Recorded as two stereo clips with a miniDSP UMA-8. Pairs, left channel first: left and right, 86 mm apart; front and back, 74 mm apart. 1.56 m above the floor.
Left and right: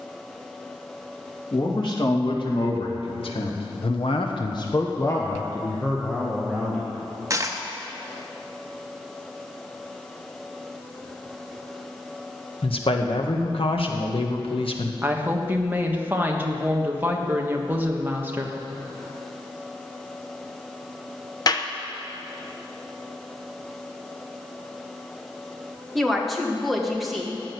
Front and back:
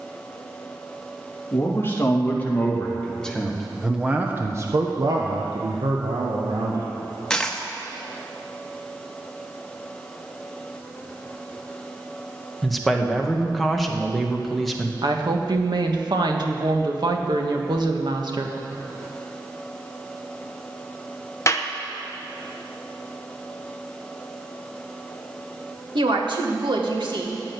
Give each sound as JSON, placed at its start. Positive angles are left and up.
{"t": 1.5, "sound": "a man speaking", "azimuth_deg": 60, "distance_m": 3.0}
{"t": 7.3, "sound": "a dropped coin", "azimuth_deg": -75, "distance_m": 1.1}
{"t": 12.6, "sound": "a man speaking", "azimuth_deg": 90, "distance_m": 1.5}
{"t": 15.0, "sound": "a woman speaking", "azimuth_deg": -155, "distance_m": 1.5}
{"t": 21.5, "sound": "a clap", "azimuth_deg": 50, "distance_m": 0.8}
{"t": 25.9, "sound": "a woman speaking", "azimuth_deg": 180, "distance_m": 2.0}